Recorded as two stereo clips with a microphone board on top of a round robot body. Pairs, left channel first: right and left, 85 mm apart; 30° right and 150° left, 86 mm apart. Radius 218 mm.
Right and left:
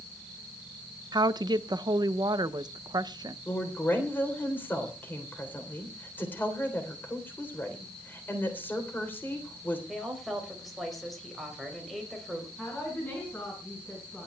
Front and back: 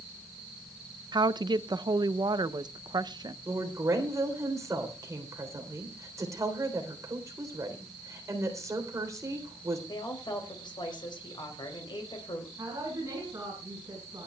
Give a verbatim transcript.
How to get the holy water was the question. Lord Grenville himself came presently to tell her that her coach was ready, and that Sir Percy was. They all fell for the slices he offered and ate the fruit. Had I been Aesop, you said, son,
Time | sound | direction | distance
1.1 | a woman speaking | 120° left | 0.8 m
3.5 | a woman speaking | 160° right | 3.5 m
9.9 | a woman speaking | straight ahead | 3.5 m
12.6 | a woman speaking | 160° right | 6.5 m